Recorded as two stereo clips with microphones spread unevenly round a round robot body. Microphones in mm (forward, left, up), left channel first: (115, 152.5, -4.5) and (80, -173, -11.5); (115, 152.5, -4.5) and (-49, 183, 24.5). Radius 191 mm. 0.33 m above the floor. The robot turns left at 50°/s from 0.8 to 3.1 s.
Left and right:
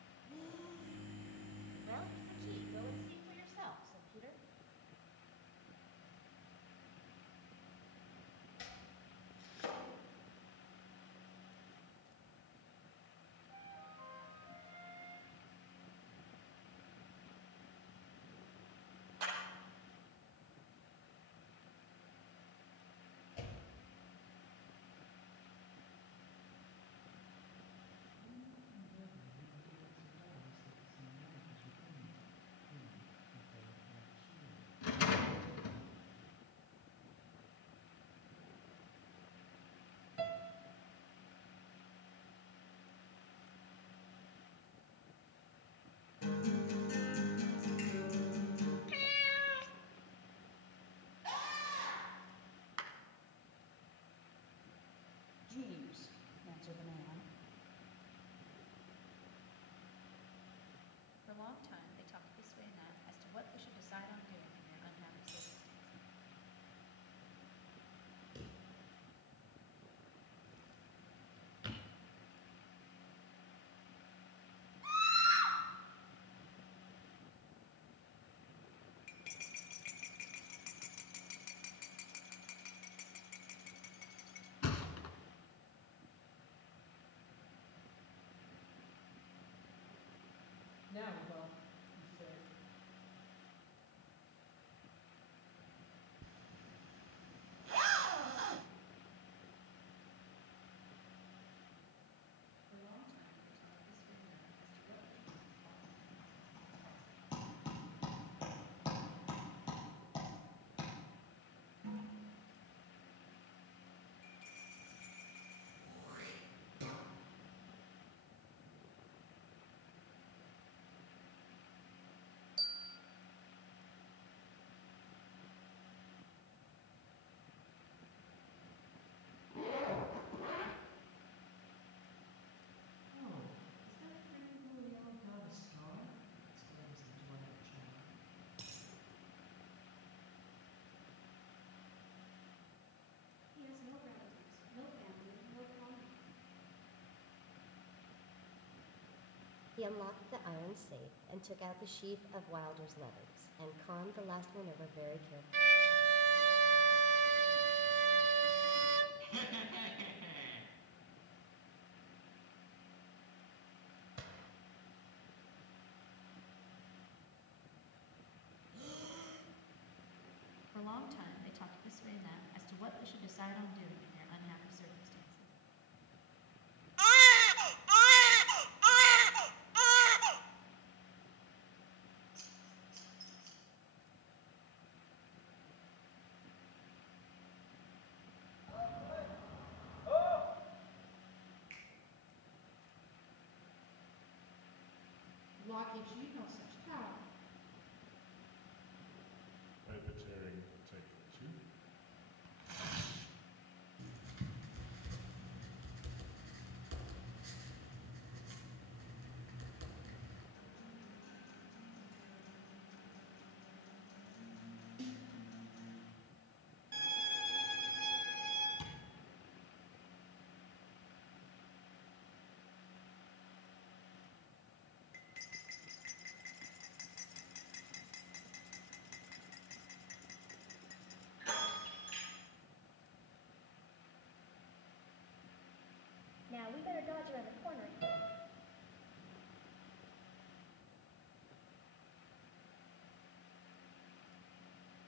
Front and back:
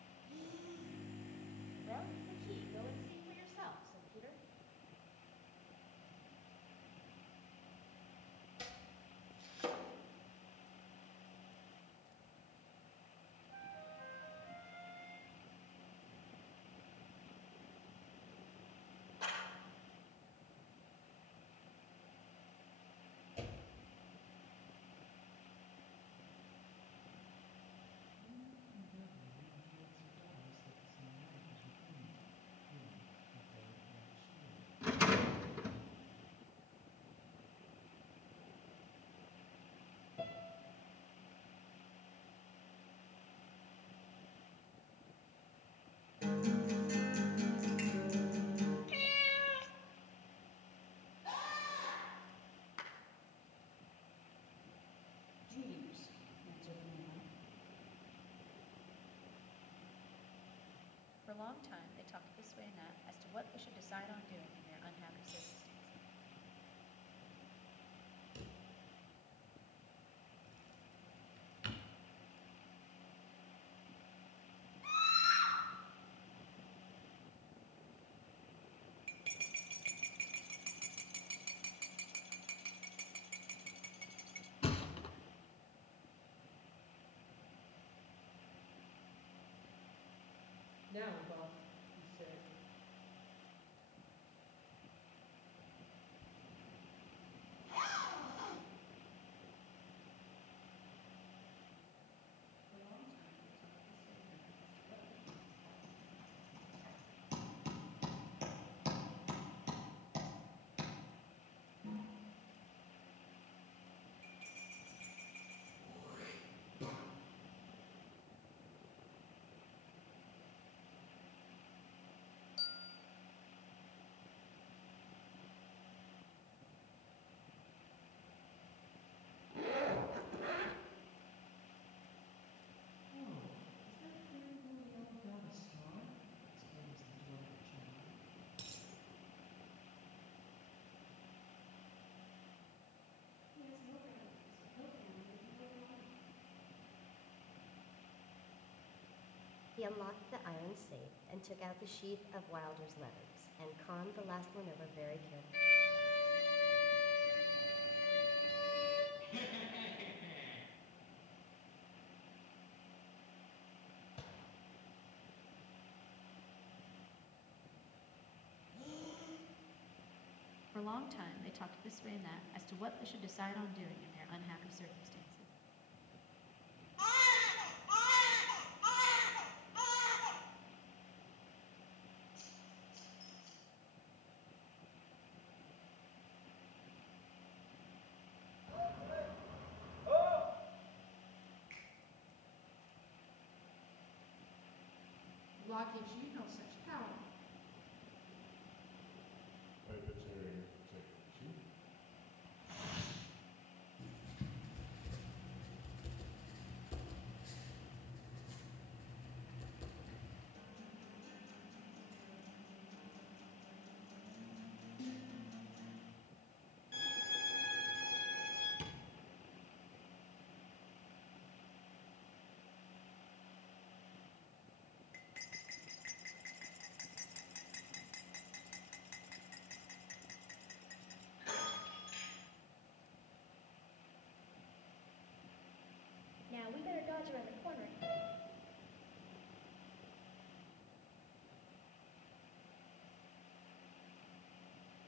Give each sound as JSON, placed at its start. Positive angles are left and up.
{"t": 0.2, "sound": "breathing", "azimuth_deg": 170, "distance_m": 2.5}
{"t": 1.9, "sound": "a woman speaking", "azimuth_deg": -95, "distance_m": 1.3}
{"t": 8.6, "sound": "chopping", "azimuth_deg": 110, "distance_m": 4.5}
{"t": 13.5, "sound": "a flute", "azimuth_deg": -170, "distance_m": 0.9}
{"t": 19.2, "sound": "a clap", "azimuth_deg": -110, "distance_m": 9.0}
{"t": 23.4, "sound": "a door slam", "azimuth_deg": 120, "distance_m": 4.0}
{"t": 28.2, "sound": "a woman speaking", "azimuth_deg": 180, "distance_m": 5.0}
{"t": 34.8, "sound": "a rattle", "azimuth_deg": 95, "distance_m": 3.5}
{"t": 40.2, "sound": "a piano", "azimuth_deg": -105, "distance_m": 1.9}
{"t": 46.2, "sound": "a guitar", "azimuth_deg": 140, "distance_m": 6.0}
{"t": 48.9, "sound": "a cat meowing", "azimuth_deg": 30, "distance_m": 1.0}
{"t": 51.2, "sound": "a scream", "azimuth_deg": -90, "distance_m": 8.5}
{"t": 52.8, "sound": "a clap", "azimuth_deg": -55, "distance_m": 1.9}
{"t": 55.5, "sound": "a woman speaking", "azimuth_deg": -5, "distance_m": 2.0}
{"t": 61.3, "sound": "a woman speaking", "azimuth_deg": 70, "distance_m": 2.0}
{"t": 65.3, "sound": "a dropped coin", "azimuth_deg": -140, "distance_m": 4.0}
{"t": 68.3, "sound": "a drawer", "azimuth_deg": -175, "distance_m": 1.4}
{"t": 74.8, "sound": "a scream", "azimuth_deg": -20, "distance_m": 7.0}
{"t": 79.1, "sound": "cutlery clinking", "azimuth_deg": 110, "distance_m": 0.9}
{"t": 84.6, "sound": "a thud", "azimuth_deg": 45, "distance_m": 2.0}
{"t": 90.9, "sound": "a woman speaking", "azimuth_deg": 155, "distance_m": 1.8}
{"t": 96.2, "sound": "a zipper", "azimuth_deg": -40, "distance_m": 0.5}
{"t": 102.7, "sound": "a woman speaking", "azimuth_deg": -70, "distance_m": 5.0}
{"t": 105.3, "sound": "typing on a keyboard", "azimuth_deg": 165, "distance_m": 6.0}
{"t": 111.8, "sound": "a toilet flushing", "azimuth_deg": -135, "distance_m": 6.5}
{"t": 114.2, "sound": "cutlery clinking", "azimuth_deg": 120, "distance_m": 5.5}
{"t": 115.8, "sound": "throat clearing", "azimuth_deg": -130, "distance_m": 4.5}
{"t": 122.6, "sound": "a bell", "azimuth_deg": -45, "distance_m": 1.1}
{"t": 129.5, "sound": "a zipper", "azimuth_deg": 155, "distance_m": 1.4}
{"t": 133.1, "sound": "a woman speaking", "azimuth_deg": -80, "distance_m": 3.5}
{"t": 138.6, "sound": "a dropped coin", "azimuth_deg": -170, "distance_m": 1.5}
{"t": 143.6, "sound": "a woman speaking", "azimuth_deg": -50, "distance_m": 9.0}
{"t": 149.8, "sound": "a woman speaking", "azimuth_deg": -55, "distance_m": 0.8}
{"t": 155.5, "sound": "a violin", "azimuth_deg": -70, "distance_m": 1.1}
{"t": 159.2, "sound": "laughter", "azimuth_deg": -60, "distance_m": 3.5}
{"t": 164.2, "sound": "a gunshot", "azimuth_deg": -55, "distance_m": 1.2}
{"t": 168.7, "sound": "breathing", "azimuth_deg": -70, "distance_m": 1.3}
{"t": 170.7, "sound": "a woman speaking", "azimuth_deg": 75, "distance_m": 3.0}
{"t": 177.0, "sound": "a baby crying", "azimuth_deg": -80, "distance_m": 0.6}
{"t": 182.3, "sound": "scissors", "azimuth_deg": -60, "distance_m": 8.5}
{"t": 188.7, "sound": "a shout", "azimuth_deg": 155, "distance_m": 1.8}
{"t": 191.7, "sound": "a finger snap", "azimuth_deg": -150, "distance_m": 5.0}
{"t": 195.6, "sound": "a woman speaking", "azimuth_deg": -170, "distance_m": 3.5}
{"t": 199.9, "sound": "tearing paper", "azimuth_deg": -125, "distance_m": 1.9}
{"t": 204.0, "sound": "writing", "azimuth_deg": -80, "distance_m": 3.5}
{"t": 210.5, "sound": "a guitar", "azimuth_deg": 120, "distance_m": 7.5}
{"t": 215.0, "sound": "a snare drum", "azimuth_deg": -50, "distance_m": 8.5}
{"t": 216.9, "sound": "a violin", "azimuth_deg": -145, "distance_m": 3.5}
{"t": 218.8, "sound": "tapping", "azimuth_deg": 130, "distance_m": 3.5}
{"t": 225.1, "sound": "cutlery clinking", "azimuth_deg": 65, "distance_m": 1.4}
{"t": 231.4, "sound": "a bell", "azimuth_deg": -50, "distance_m": 8.0}
{"t": 236.5, "sound": "a woman speaking", "azimuth_deg": -175, "distance_m": 1.7}
{"t": 238.0, "sound": "a piano", "azimuth_deg": -60, "distance_m": 6.5}